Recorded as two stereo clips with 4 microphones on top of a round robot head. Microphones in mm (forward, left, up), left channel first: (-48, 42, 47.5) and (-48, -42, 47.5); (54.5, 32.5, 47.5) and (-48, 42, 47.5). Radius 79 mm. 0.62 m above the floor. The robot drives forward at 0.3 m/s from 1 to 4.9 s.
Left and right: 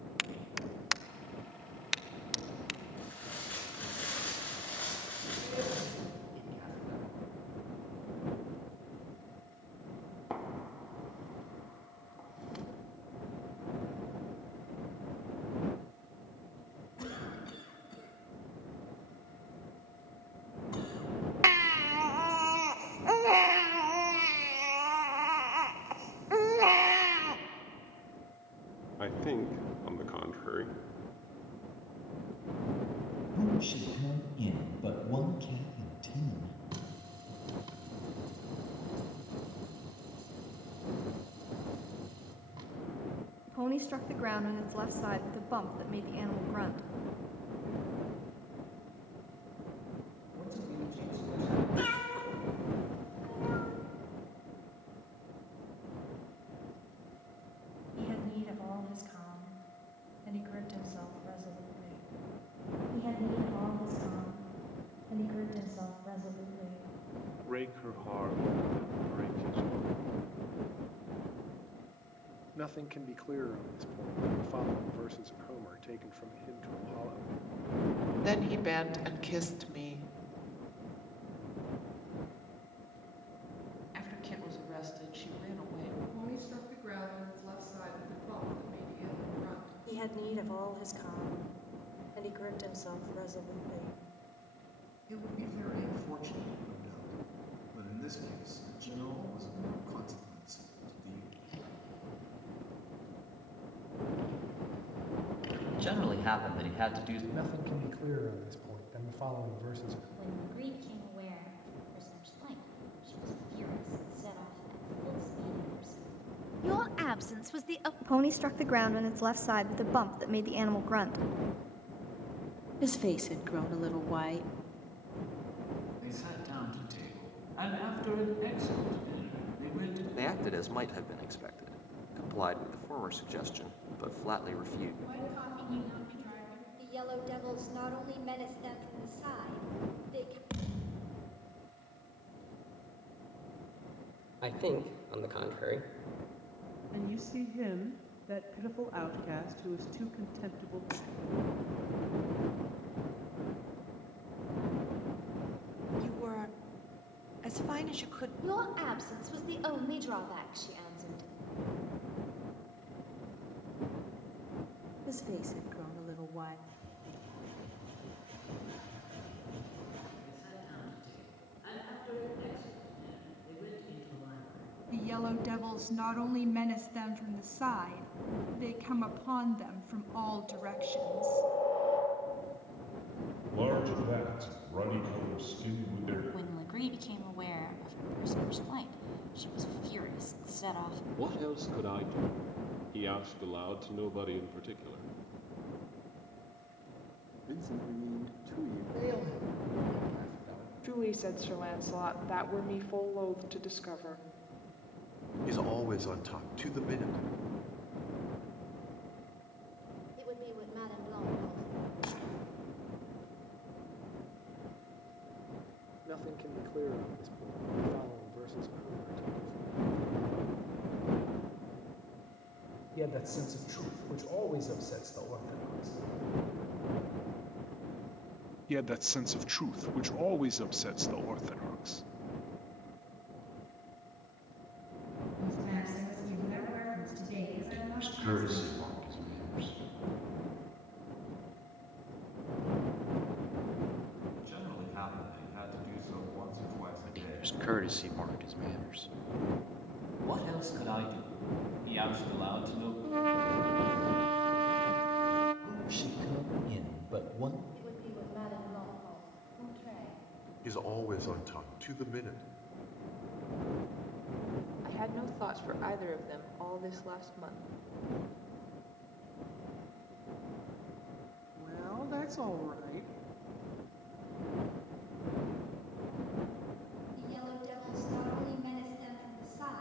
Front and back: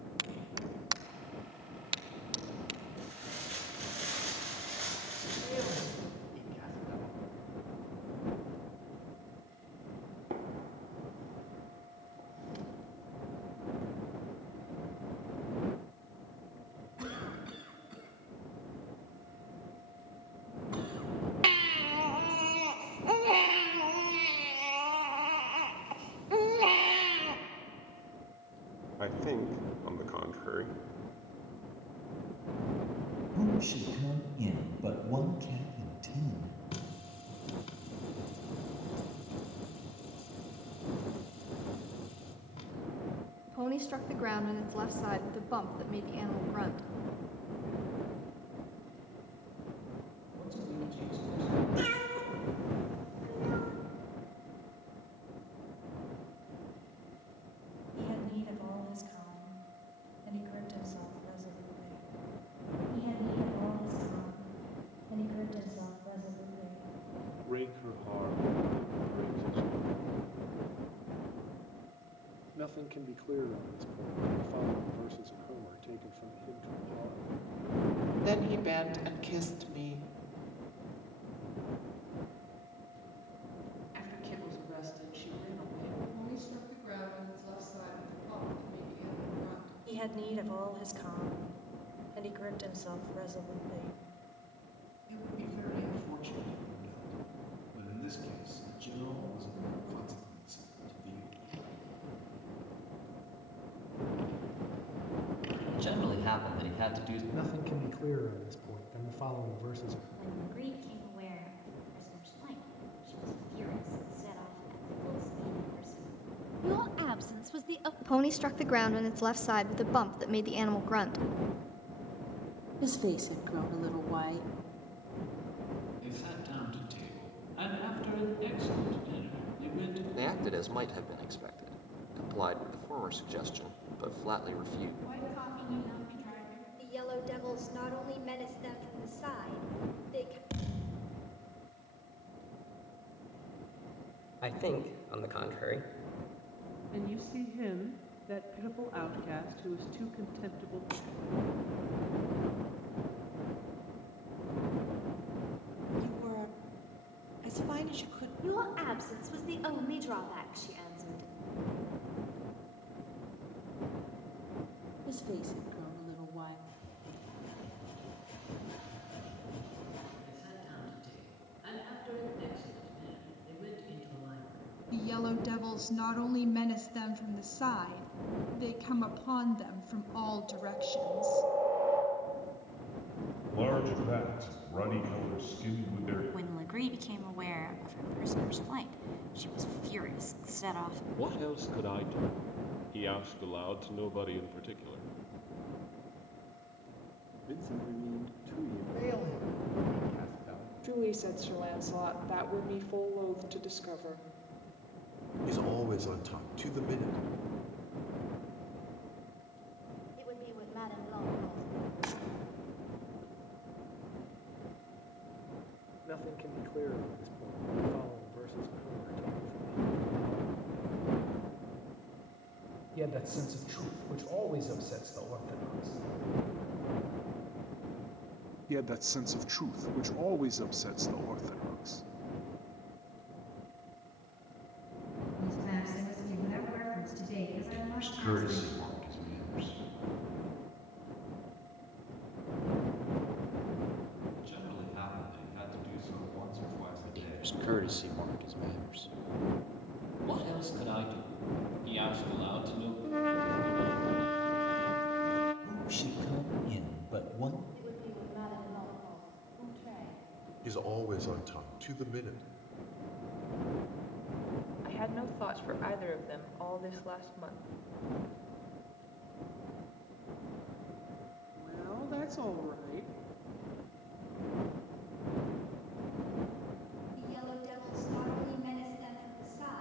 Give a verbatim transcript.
I think, on the contrary. Who should come in but one cat and tin? The pony struck the ground on its left side with a bump that made the animal grunt. He had need of all his calm, and he gripped himself resolutely. He had need of all his calm, and he gripped himself resolutely. Break her heart, break his heart. Nothing can be clearer on this point than the following verses of Homer taken from the hymn to Apollo. Then he bent and kissed me. After Kit was arrested, she ran away. The pony struck the ground on its left side with a bump that made the animal grunt. He had need of all his calm, and he gripped himself resolutely. It would be very unfortunate, no doubt, but in this case, the general was of no consequence to view. It generally happened that he had to do... Nothing can be clearer on this point than the following verses. When Marie became aware of her son's plight, she was furious and set off at full speed in pursuit. Your absence was the... The pony struck the ground on its left side with a bump that made the animal grunt. His face had grown a little white. They sat down to table, and after an excellent dinner, they went... They acted as might have been expected, complied with the former suggestion, but flatly refused. White coffee need not be drank. The yellow devils not only menaced them from the side, they... I think, on the contrary. And you see him, that pitiful outcast who is too contemptible to... You were as fine as you could... Your absence was the only drawback, she answered. His face had grown a little white. They sat down to table, and after an excellent dinner, they went into the library. The yellow devils not only menace them from the side, they come upon them from all directions. Large bats, ruddy colors skinned with their... When Legree became aware of her prisoner's flight, she was furious and set off. What else could I do? He asked aloud to nobody in particular. Vincent remained truly pale. Truly, said Sir Lancelot, that were me full loath to discover. He's always on top, to the minute. It would be what Madame Blanc. Nothing can be clearer at this point than the following verses of Homer. He had that sense of truth which always upsets the orthodox. He had that sense of truth which always upsets the orthodox. Courtesy marked his manners. It generally happened that he had to do so once or twice a day. His courtesy marked his manners. What else could I do? He asked aloud to know. Who should come in but one? It would be with Madame Blanc. He's always on top, to the minute. I had no thoughts for either of them all this last month. Well, that's all right. The yellow devils not only menace them from the side,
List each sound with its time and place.
0.2 s a clap: 175° right, 0.7 m; by 2.8 s straight behind, 1.1 m
3.0 s tearing paper: 160° left, 7.5 m
5.4 s a man speaking: 100° right, 9 m
10.3 s a gunshot: 170° right, 1.7 m
17.0 s a cough: 130° left, 5.5 m
21.4 s a baby crying: 145° right, 1.1 m
29.0 s a man speaking: 140° left, 1.2 m
33.4 s a man speaking: 120° left, 5.5 m
36.7 s a running tap: 45° right, 1.3 m
43.5 s a woman speaking: 130° right, 1.3 m
50.4 s a man speaking: 150° right, 5 m
51.8 s a cat meowing: 160° left, 3 m
58.0 s a woman speaking: 165° right, 4.5 m
62.9 s a woman speaking: 150° right, 3.5 m
67.5 s a man speaking: 160° right, 1.7 m
72.5 s a man speaking: 170° right, 1.1 m
78.2 s a woman speaking: 175° right, 1.9 m
83.9 s a woman speaking: straight behind, 5.5 m
86.0 s a woman speaking: 155° right, 9 m
89.9 s a woman speaking: 140° left, 2.5 m
95.1 s a man speaking: 135° right, 5.5 m
101.3 s a drawer: 130° left, 6 m
105.7 s a man speaking: 165° right, 3.5 m
107.3 s a man speaking: 60° right, 2.0 m
110.2 s a woman speaking: 110° right, 2.5 m
116.6 s a woman speaking: straight behind, 0.8 m
118.0 s a woman speaking: 75° right, 0.6 m
122.8 s a woman speaking: 170° left, 1.5 m
126.0 s a man speaking: 140° right, 5.5 m
130.2 s a man speaking: 145° left, 1.2 m
135.0 s a woman speaking: 75° right, 8 m
136.8 s a woman speaking: 90° right, 3 m
140.5 s a thud: 160° right, 5.5 m
144.4 s a man speaking: 70° right, 1.8 m
146.9 s a woman speaking: 120° right, 1.1 m
150.9 s a drawer: 150° left, 1.5 m
156.0 s a woman speaking: 170° right, 1.6 m
158.4 s a woman speaking: 115° right, 2.5 m
165.1 s a woman speaking: 140° right, 2.0 m
166.7 s sawing: 60° right, 6.5 m
170.2 s a man speaking: 150° left, 8.5 m
174.9 s a woman speaking: 30° right, 1.1 m
180.5 s a whoosh: 115° left, 3.5 m
183.5 s a man speaking: 80° right, 3.5 m
186.3 s a woman speaking: 110° left, 1.6 m
191.2 s a man speaking: 70° right, 0.9 m
197.5 s a man speaking: 120° right, 1.7 m
198.9 s a man speaking: 80° right, 3.5 m
200.8 s a woman speaking: 165° left, 1.8 m
205.5 s a man speaking: 165° left, 1.9 m
210.2 s a woman speaking: 75° right, 2.5 m
212.0 s a drawer: 120° left, 2.0 m
216.1 s a man speaking: 75° right, 1.2 m
222.9 s a man speaking: 135° left, 2 m
228.7 s a man speaking: 170° right, 0.6 m
235.4 s a woman speaking: 70° right, 6.5 m
237.6 s a man speaking: 105° right, 6.5 m
244.4 s a man speaking: 150° right, 6.5 m
247.1 s a man speaking: 165° right, 1.2 m
250.3 s a man speaking: 150° right, 5 m
253.0 s a trumpet: 95° right, 0.8 m
255.6 s a man speaking: 65° right, 1.6 m
257.7 s a woman speaking: 165° left, 4 m
260.6 s a man speaking: 155° left, 1.9 m
264.8 s a woman speaking: 75° right, 1.4 m
271.6 s a woman speaking: 130° right, 1.6 m
277.1 s a woman speaking: 120° right, 8 m